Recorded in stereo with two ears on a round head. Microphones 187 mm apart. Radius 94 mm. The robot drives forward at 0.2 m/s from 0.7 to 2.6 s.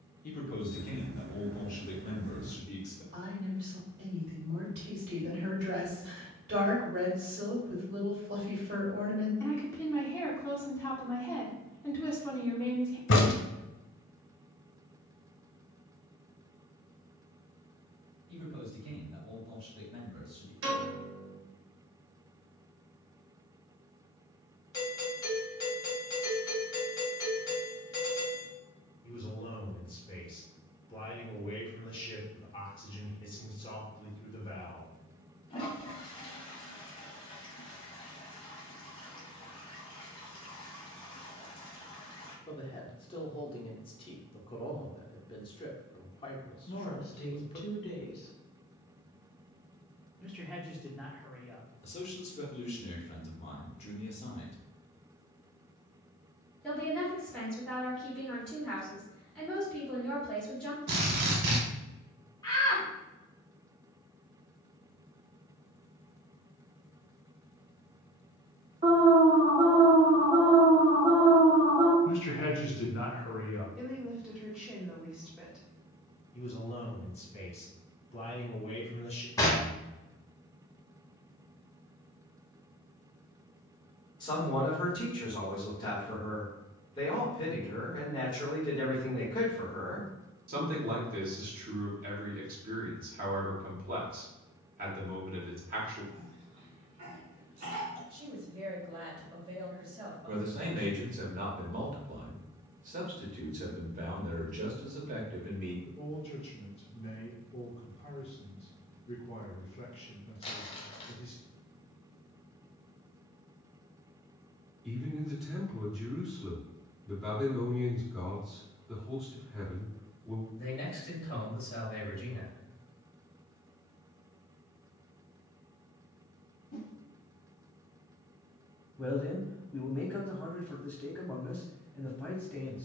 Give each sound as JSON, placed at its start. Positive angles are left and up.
{"t": 0.2, "sound": "a man speaking", "side_deg": 45, "distance_m": 1.1}
{"t": 3.1, "sound": "a woman speaking", "side_deg": -55, "distance_m": 2.0}
{"t": 9.4, "sound": "a woman speaking", "side_deg": 10, "distance_m": 1.0}
{"t": 13.1, "sound": "a crack", "side_deg": 55, "distance_m": 0.6}
{"t": 18.3, "sound": "a man speaking", "side_deg": -25, "distance_m": 1.9}
{"t": 20.6, "sound": "a piano", "side_deg": -65, "distance_m": 1.4}
{"t": 24.7, "sound": "a doorbell", "side_deg": 20, "distance_m": 1.3}
{"t": 29.0, "sound": "a man speaking", "side_deg": 25, "distance_m": 1.2}
{"t": 35.5, "sound": "a toilet flushing", "side_deg": 25, "distance_m": 1.1}
{"t": 42.5, "sound": "a man speaking", "side_deg": 25, "distance_m": 0.8}
{"t": 46.7, "sound": "a woman speaking", "side_deg": 50, "distance_m": 1.5}
{"t": 50.2, "sound": "a man speaking", "side_deg": -5, "distance_m": 1.0}
{"t": 51.8, "sound": "a man speaking", "side_deg": 30, "distance_m": 1.0}
{"t": 56.6, "sound": "a woman speaking", "side_deg": 5, "distance_m": 1.7}
{"t": 60.9, "sound": "a drill", "side_deg": -50, "distance_m": 1.1}
{"t": 62.4, "sound": "a shout", "side_deg": 20, "distance_m": 1.1}
{"t": 68.8, "sound": "an alarm", "side_deg": -35, "distance_m": 1.2}
{"t": 72.0, "sound": "a man speaking", "side_deg": 60, "distance_m": 1.3}
{"t": 73.8, "sound": "a woman speaking", "side_deg": -5, "distance_m": 1.3}
{"t": 76.3, "sound": "a man speaking", "side_deg": 30, "distance_m": 1.2}
{"t": 79.4, "sound": "knocking", "side_deg": 15, "distance_m": 0.9}
{"t": 84.2, "sound": "a man speaking", "side_deg": 20, "distance_m": 1.5}
{"t": 90.5, "sound": "a man speaking", "side_deg": -45, "distance_m": 1.3}
{"t": 96.1, "sound": "a cough", "side_deg": -45, "distance_m": 1.8}
{"t": 98.1, "sound": "a woman speaking", "side_deg": -30, "distance_m": 1.8}
{"t": 100.3, "sound": "a man speaking", "side_deg": -40, "distance_m": 1.3}
{"t": 105.8, "sound": "a man speaking", "side_deg": 30, "distance_m": 1.2}
{"t": 110.4, "sound": "crumpling", "side_deg": 25, "distance_m": 0.8}
{"t": 114.8, "sound": "a man speaking", "side_deg": 0, "distance_m": 1.7}
{"t": 120.5, "sound": "a man speaking", "side_deg": 50, "distance_m": 1.9}
{"t": 126.7, "sound": "a whoosh", "side_deg": 40, "distance_m": 0.8}
{"t": 129.0, "sound": "a man speaking", "side_deg": 5, "distance_m": 0.7}